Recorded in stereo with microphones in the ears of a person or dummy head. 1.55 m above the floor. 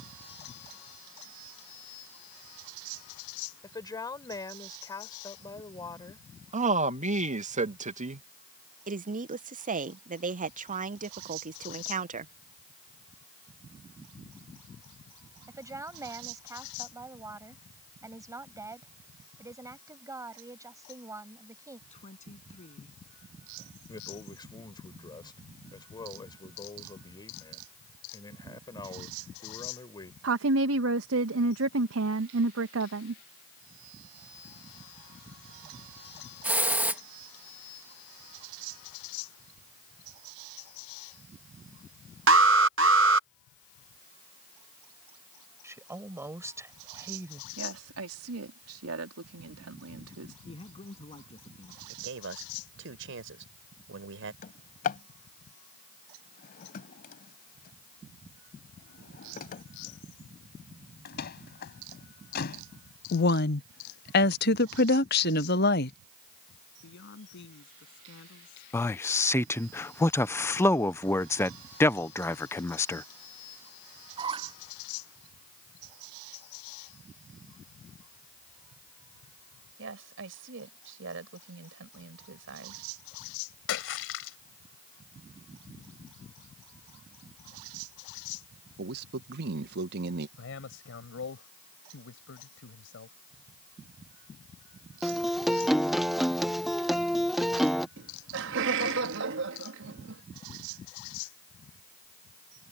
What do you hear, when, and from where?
3.6 s a woman speaking: 30° left (ahead or behind)
6.5 s a man speaking: 30° right (ahead or behind)
8.9 s a woman speaking: 30° right (ahead or behind)
15.5 s a woman speaking: 10° right (ahead or behind)
21.9 s a woman speaking: 45° left (ahead or behind)
23.9 s a man speaking: 30° left (ahead or behind)
30.2 s a woman speaking: 75° right (ahead or behind)
36.4 s a hiss: centre (ahead or behind)
42.3 s an alarm: 65° right (ahead or behind)
45.6 s a woman speaking: 5° right (ahead or behind)
47.6 s a woman speaking: 85° right
50.5 s a man speaking: 40° left (ahead or behind)
51.9 s a man speaking: 60° right (ahead or behind)
54.4 s a drawer: 55° left (ahead or behind)
61.0 s a door slam: 65° left (ahead or behind)
63.1 s a woman speaking: 50° left (ahead or behind)
66.8 s a woman speaking: 75° left (ahead or behind)
68.7 s a man speaking: 20° left (ahead or behind)
74.2 s a squeak: 20° right (ahead or behind)
79.8 s a woman speaking: 85° right
83.7 s a splash: 75° left (ahead or behind)
88.8 s a man speaking: 70° right (ahead or behind)
90.4 s a man speaking: 80° left
95.0 s a guitar: 5° right (ahead or behind)
98.0 s laughter: 85° right